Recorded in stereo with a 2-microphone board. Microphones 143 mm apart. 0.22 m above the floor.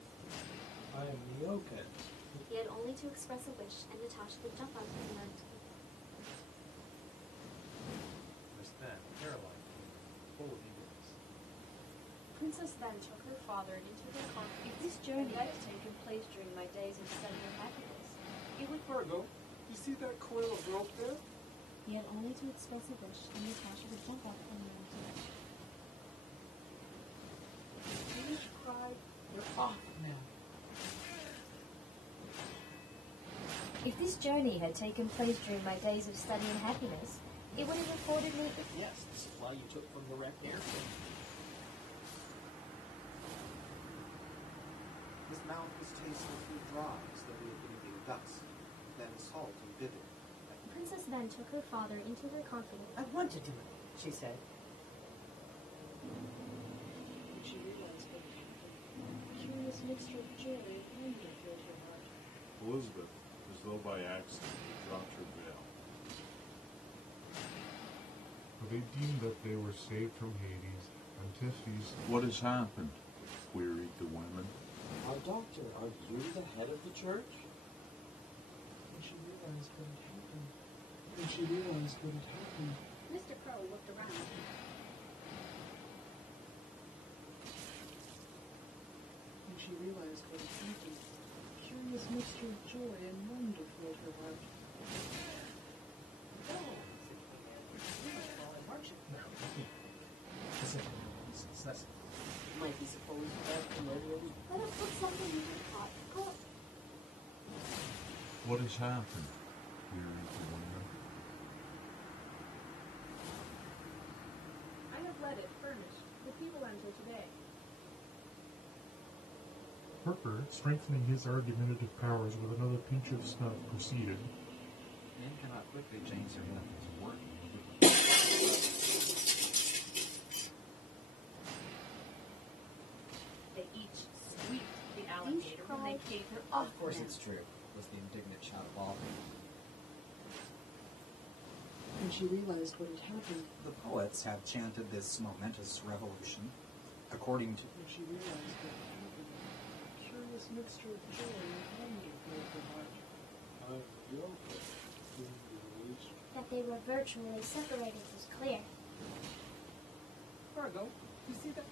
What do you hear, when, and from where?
0.9 s a man speaking: 30° left (ahead or behind), 1.6 m
2.5 s a woman speaking: 5° right (ahead or behind), 1.8 m
8.6 s a man speaking: 5° right (ahead or behind), 1.3 m
12.3 s a woman speaking: 20° right (ahead or behind), 1.3 m
14.6 s a woman speaking: 5° left (ahead or behind), 1.2 m
18.9 s a man speaking: centre (ahead or behind), 1.8 m
21.9 s a woman speaking: 50° left (ahead or behind), 1.5 m
28.1 s a woman speaking: 30° left (ahead or behind), 2.5 m
33.8 s a woman speaking: 20° left (ahead or behind), 1.0 m
38.7 s a man speaking: 40° left (ahead or behind), 1.2 m
45.3 s a man speaking: 15° left (ahead or behind), 1.3 m
50.6 s a woman speaking: 25° right (ahead or behind), 1.4 m
53.0 s a man speaking: 5° right (ahead or behind), 1.2 m
57.3 s a woman speaking: 50° left (ahead or behind), 1.7 m
62.6 s a man speaking: 10° left (ahead or behind), 1.1 m
68.6 s a man speaking: centre (ahead or behind), 1.0 m
72.1 s a man speaking: 10° left (ahead or behind), 1.0 m
75.0 s a man speaking: 40° left (ahead or behind), 1.5 m
78.9 s a woman speaking: 25° left (ahead or behind), 2.5 m
81.2 s a woman speaking: 30° left (ahead or behind), 2.5 m
83.1 s a woman speaking: 25° left (ahead or behind), 2 m
89.5 s a woman speaking: 10° right (ahead or behind), 1.2 m
96.4 s a man speaking: 10° left (ahead or behind), 2 m
99.1 s a man speaking: 20° right (ahead or behind), 1.9 m
102.5 s a woman speaking: 15° right (ahead or behind), 1.1 m
104.5 s a woman speaking: 25° left (ahead or behind), 2.5 m
108.4 s a man speaking: 5° right (ahead or behind), 1.0 m
114.9 s a woman speaking: 20° left (ahead or behind), 1.1 m
120.0 s a man speaking: 20° left (ahead or behind), 1.2 m
125.2 s a man speaking: 10° left (ahead or behind), 2.5 m
127.8 s breaking glass: 60° left (ahead or behind), 1.0 m
133.6 s a woman speaking: 10° right (ahead or behind), 1.7 m
135.2 s a woman speaking: 20° right (ahead or behind), 1.6 m
136.6 s a man speaking: 45° left (ahead or behind), 1.3 m
142.0 s a woman speaking: 35° left (ahead or behind), 1.7 m
143.6 s a man speaking: 25° left (ahead or behind), 1.0 m
147.8 s a woman speaking: 15° left (ahead or behind), 1.6 m
153.6 s a man speaking: 45° left (ahead or behind), 1.8 m
156.3 s a woman speaking: 25° left (ahead or behind), 2.5 m
160.6 s a man speaking: 5° left (ahead or behind), 1.2 m